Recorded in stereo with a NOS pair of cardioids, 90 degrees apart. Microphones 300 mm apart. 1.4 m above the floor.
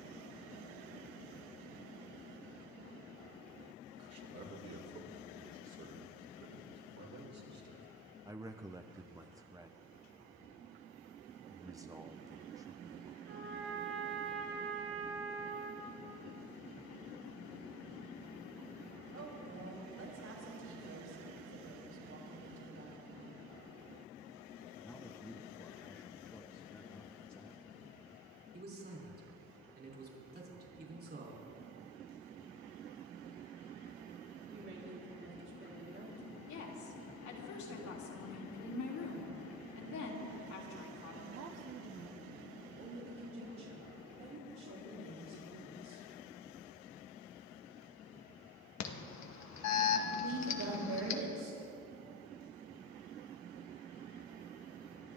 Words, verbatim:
I recollected my threat and resolved that you should be able to. Oh, let's have some tea first. Now that you fought, he was silent, and it was pleasant even so. You ready for me to spread it out? Yes. At first I thought someone had been in my room, and then, after I thought it all through, only the conjecture, I didn't show the names of this. Leave the gun where it is.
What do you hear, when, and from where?
4.0 s a man speaking: 55° right, 3 m; by 7.9 s 70° right, 6.5 m
8.2 s a man speaking: 10° right, 0.9 m
13.3 s a trumpet: 45° right, 5 m
19.1 s a woman speaking: 55° right, 6.5 m
24.7 s a man speaking: 5° left, 1.6 m
28.5 s a man speaking: 35° right, 3.5 m
34.5 s a woman speaking: 40° right, 3.5 m
36.5 s a woman speaking: 70° left, 3 m
41.3 s a woman speaking: 60° right, 1.8 m
42.8 s a woman speaking: 70° right, 3.5 m
48.8 s an alarm: 65° left, 1.4 m
50.2 s a woman speaking: 55° right, 6.5 m